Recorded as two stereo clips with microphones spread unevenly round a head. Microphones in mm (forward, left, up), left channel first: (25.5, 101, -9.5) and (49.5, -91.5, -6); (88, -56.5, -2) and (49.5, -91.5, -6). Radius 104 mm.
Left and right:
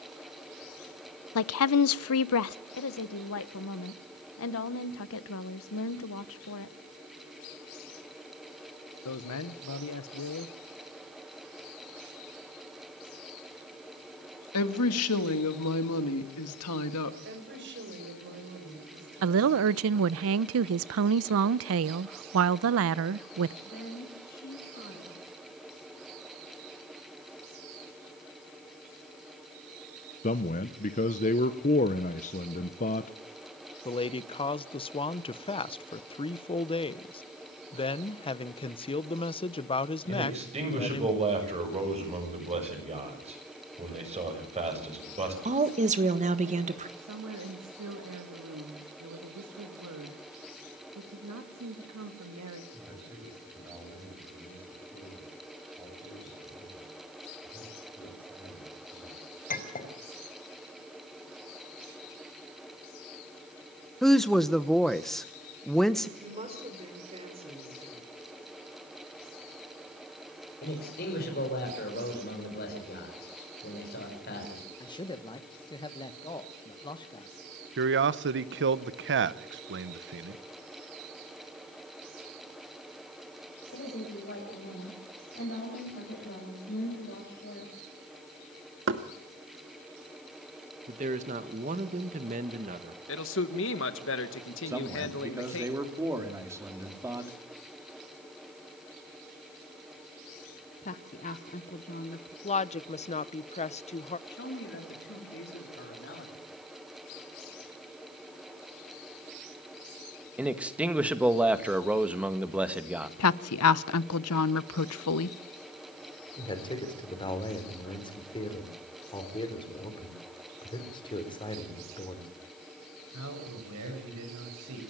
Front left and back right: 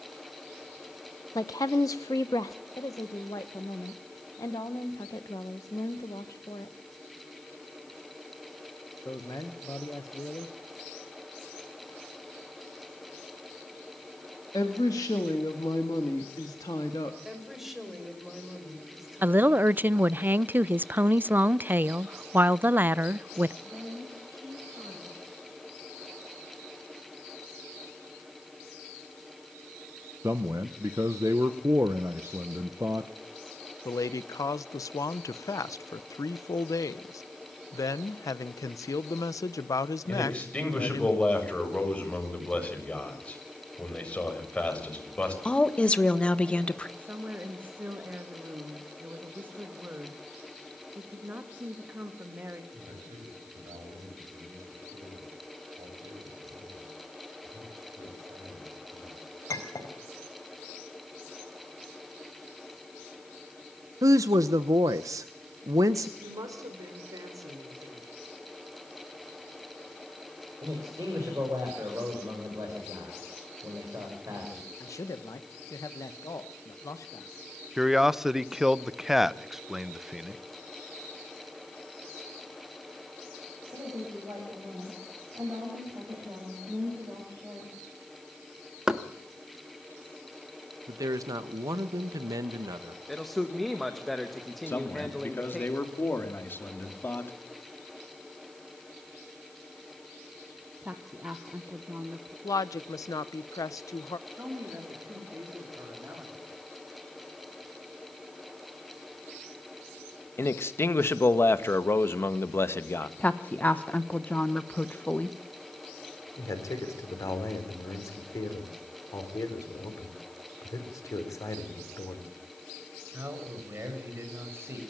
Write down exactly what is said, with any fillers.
like heaven's free breath. It is a delightful moment, and all Nantucket dwellers yearn to watch for it. Those men? Bobby asked wearily. Every shilling of my money is tied up. Every shilling of my money is tied up. A little urchin would hang to his pony's long tail, while the latter, with some went because they were poor in Iceland and thought, the lady caused the swan to fast for three full days. Then, having concealed the message about his neck, inextinguishable laughter arose among the blessed gods when they saw him fastest busted. All Israel now began to pray. Somewhere in the still air of the room, there was a whispered word. It did not seem to come from Mary. Whose was the voice? Whence? It must have been Fancy's. Inextinguishable laughter arose among the blessed gods when they saw him fastest. I should have liked to have left off, but Loshka. Curiosity killed the cat, explained the phoenix. It is a delightful moment, and all Nantucket dwellers yearn to watch for it. But there is not one of them to mend another. It'll suit me much better to continue Some handling because the they were poor in Iceland and thought. Patsy asked Uncle John. Logic must not be pressed too hard. Tell me that the two cases are analogous. Inextinguishable laughter arose among the blessed gods. Patsy asked Uncle John reproachfully. We had tickets to the ballet at the Mariinsky Theater. All theaters were open, but it was too exciting to board. How or where you did not see.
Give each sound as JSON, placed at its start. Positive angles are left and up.
{"t": 1.4, "sound": "a woman speaking", "azimuth_deg": 95, "distance_m": 0.6}
{"t": 2.7, "sound": "a woman speaking", "azimuth_deg": 90, "distance_m": 1.2}
{"t": 9.1, "sound": "a man speaking", "azimuth_deg": 100, "distance_m": 0.9}
{"t": 14.5, "sound": "a woman speaking", "azimuth_deg": 95, "distance_m": 1.8}
{"t": 17.2, "sound": "a woman speaking", "azimuth_deg": -50, "distance_m": 6.0}
{"t": 19.2, "sound": "a woman speaking", "azimuth_deg": -80, "distance_m": 0.5}
{"t": 23.6, "sound": "a woman speaking", "azimuth_deg": 150, "distance_m": 8.5}
{"t": 30.2, "sound": "a man speaking", "azimuth_deg": 155, "distance_m": 0.6}
{"t": 33.9, "sound": "a man speaking", "azimuth_deg": 35, "distance_m": 0.7}
{"t": 40.1, "sound": "a man speaking", "azimuth_deg": -25, "distance_m": 7.5}
{"t": 45.5, "sound": "a woman speaking", "azimuth_deg": -25, "distance_m": 1.6}
{"t": 47.0, "sound": "a woman speaking", "azimuth_deg": -85, "distance_m": 2.5}
{"t": 52.7, "sound": "a man speaking", "azimuth_deg": -165, "distance_m": 7.5}
{"t": 59.5, "sound": "a clink", "azimuth_deg": 50, "distance_m": 4.5}
{"t": 64.0, "sound": "a woman speaking", "azimuth_deg": -175, "distance_m": 0.8}
{"t": 66.2, "sound": "a woman speaking", "azimuth_deg": -150, "distance_m": 3.5}
{"t": 70.6, "sound": "a man speaking", "azimuth_deg": 150, "distance_m": 5.5}
{"t": 74.8, "sound": "a man speaking", "azimuth_deg": 30, "distance_m": 1.3}
{"t": 77.8, "sound": "a man speaking", "azimuth_deg": -55, "distance_m": 1.0}
{"t": 83.7, "sound": "a woman speaking", "azimuth_deg": 150, "distance_m": 8.0}
{"t": 88.9, "sound": "knocking", "azimuth_deg": -60, "distance_m": 1.6}
{"t": 90.9, "sound": "a man speaking", "azimuth_deg": -140, "distance_m": 1.1}
{"t": 93.1, "sound": "a man speaking", "azimuth_deg": 130, "distance_m": 1.6}
{"t": 94.7, "sound": "a man speaking", "azimuth_deg": -5, "distance_m": 2.5}
{"t": 100.8, "sound": "a woman speaking", "azimuth_deg": 150, "distance_m": 0.8}
{"t": 102.4, "sound": "a woman speaking", "azimuth_deg": 40, "distance_m": 0.7}
{"t": 104.3, "sound": "a man speaking", "azimuth_deg": 145, "distance_m": 3.5}
{"t": 110.4, "sound": "a man speaking", "azimuth_deg": 0, "distance_m": 1.7}
{"t": 113.2, "sound": "a woman speaking", "azimuth_deg": 125, "distance_m": 0.7}
{"t": 116.4, "sound": "a man speaking", "azimuth_deg": 30, "distance_m": 4.0}
{"t": 123.1, "sound": "a man speaking", "azimuth_deg": -100, "distance_m": 5.5}